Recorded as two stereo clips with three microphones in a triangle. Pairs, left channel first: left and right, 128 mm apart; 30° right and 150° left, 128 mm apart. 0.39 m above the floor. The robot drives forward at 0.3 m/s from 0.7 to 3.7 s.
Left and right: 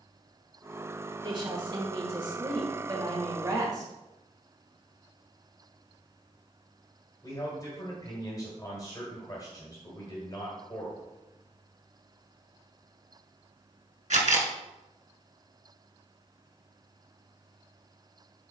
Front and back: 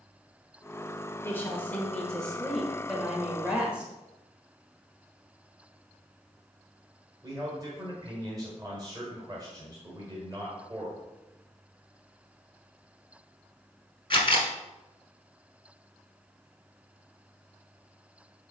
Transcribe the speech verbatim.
They shall sing me to sleep, that I may rest. We held different opinions upon certain questions, but we did not quarrel.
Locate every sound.
1.2 s a woman speaking: 90° right, 1.3 m; by 3.9 s 135° right, 1.5 m
7.2 s a man speaking: 120° left, 1.7 m
14.1 s a camera shutter: 80° right, 1.2 m